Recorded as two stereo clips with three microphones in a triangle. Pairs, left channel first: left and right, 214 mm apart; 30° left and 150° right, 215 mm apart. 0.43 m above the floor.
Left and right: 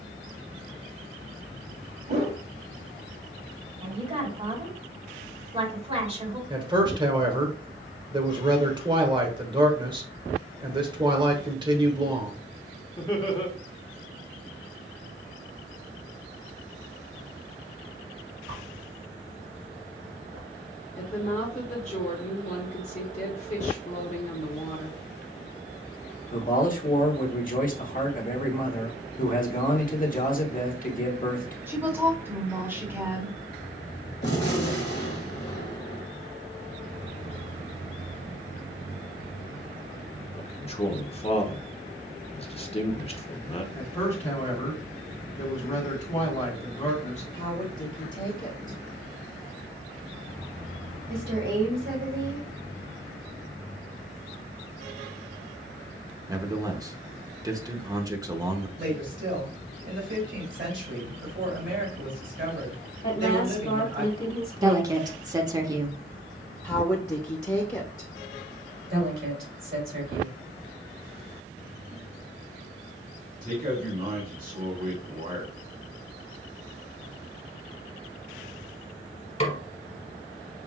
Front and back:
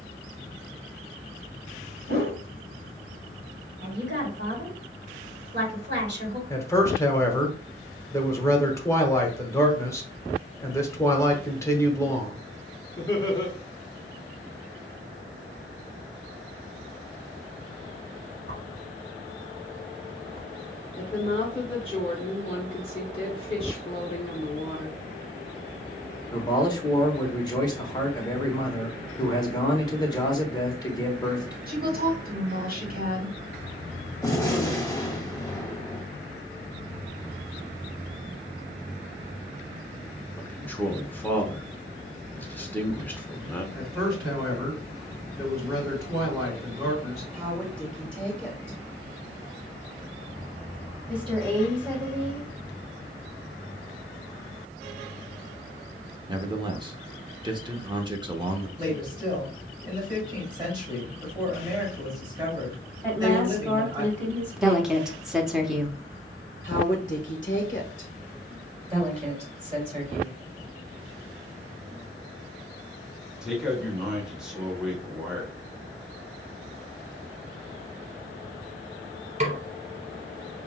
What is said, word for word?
Have you got a father? Like a flash, Uncle? At first, however, there was rather twilight than darkness, and this twilight continued long. At the mouth of the Jordan, one could see dead fish floating on the water. To abolish war would rejoice the heart of every mother who has gone into the jaws of death to give birth to. She will talk to him all she can. A controlling father is distinguished from that. At first, however, there was rather twilight than darkness. How would Dickie take it? Mister Ames, I believe? Nevertheless, distant objects along the... Later still, in the fifteenth century, before America was discovered, At they last were living Garth in... lifted his... Delicate, said Sir Hugh. How would Dickie take it? Delicate, said Sir Hugh. Take out your knives and saw away the wire.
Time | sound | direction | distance
2.1 | a whoosh | 125° right | 2 m
3.8 | a woman speaking | 140° right | 1.9 m
6.5 | a man speaking | 40° right | 1.0 m
13.0 | laughter | 70° left | 0.9 m
18.5 | a whoosh | 105° right | 1.2 m
21.0 | a woman speaking | 70° left | 0.9 m
26.3 | a man speaking | 90° left | 1.0 m
31.7 | a woman speaking | 165° right | 1.7 m
34.2 | a gunshot | 105° left | 1.8 m
40.4 | a man speaking | 100° left | 0.8 m
43.7 | a man speaking | 135° left | 2 m
47.3 | a woman speaking | 110° left | 1.5 m
51.1 | a woman speaking | 85° right | 1.9 m
56.3 | a man speaking | 130° right | 0.7 m
58.8 | a woman speaking | 85° right | 2 m
63.0 | a woman speaking | 115° left | 1.8 m
64.6 | a woman speaking | 70° right | 0.7 m
66.6 | a woman speaking | 30° left | 1.0 m
68.8 | a woman speaking | 95° right | 2.5 m
73.4 | a man speaking | 65° right | 1.8 m
79.4 | a snare drum | 155° left | 1.0 m